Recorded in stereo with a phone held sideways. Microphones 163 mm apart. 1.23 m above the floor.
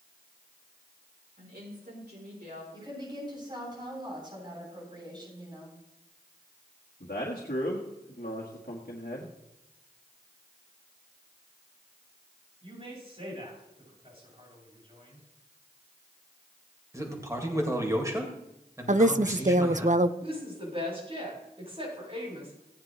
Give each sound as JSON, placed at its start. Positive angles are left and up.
{"t": 1.4, "sound": "a woman speaking", "side_deg": -75, "distance_m": 4.0}
{"t": 2.7, "sound": "a woman speaking", "side_deg": -25, "distance_m": 8.0}
{"t": 7.0, "sound": "a man speaking", "side_deg": 65, "distance_m": 1.8}
{"t": 12.6, "sound": "a man speaking", "side_deg": -35, "distance_m": 7.5}
{"t": 16.9, "sound": "a man speaking", "side_deg": -20, "distance_m": 2.0}
{"t": 18.9, "sound": "a woman speaking", "side_deg": -50, "distance_m": 0.6}
{"t": 20.2, "sound": "a woman speaking", "side_deg": -35, "distance_m": 7.5}